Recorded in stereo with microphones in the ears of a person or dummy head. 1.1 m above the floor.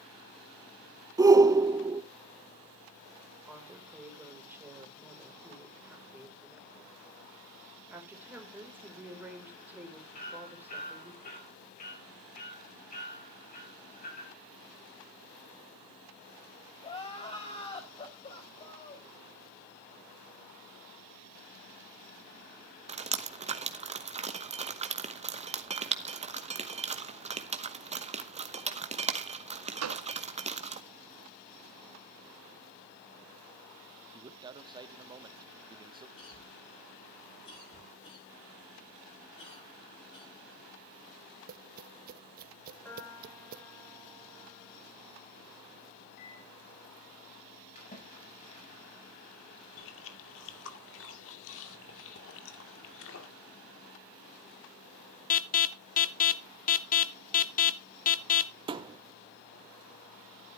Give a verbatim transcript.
After conference, he rearranged the tables for father supper. He whipped out of sight in a moment, leaving six.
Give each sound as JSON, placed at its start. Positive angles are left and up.
{"t": 1.2, "sound": "a shout", "side_deg": -15, "distance_m": 0.5}
{"t": 3.5, "sound": "a woman speaking", "side_deg": -10, "distance_m": 4.5}
{"t": 10.2, "sound": "hammering", "side_deg": 45, "distance_m": 4.0}
{"t": 16.8, "sound": "crying", "side_deg": 30, "distance_m": 4.5}
{"t": 22.9, "sound": "dripping", "side_deg": -30, "distance_m": 0.9}
{"t": 29.8, "sound": "a gunshot", "side_deg": -85, "distance_m": 1.1}
{"t": 34.1, "sound": "a man speaking", "side_deg": -20, "distance_m": 0.8}
{"t": 36.2, "sound": "a cough", "side_deg": 30, "distance_m": 10.0}
{"t": 41.5, "sound": "tapping", "side_deg": -45, "distance_m": 0.7}
{"t": 42.9, "sound": "a piano", "side_deg": 10, "distance_m": 6.0}
{"t": 46.2, "sound": "a microwave", "side_deg": 45, "distance_m": 5.0}
{"t": 47.8, "sound": "a splash", "side_deg": 40, "distance_m": 6.0}
{"t": 49.8, "sound": "chewing", "side_deg": 75, "distance_m": 2.0}
{"t": 55.3, "sound": "an alarm", "side_deg": 45, "distance_m": 0.7}
{"t": 58.7, "sound": "a thud", "side_deg": -25, "distance_m": 0.8}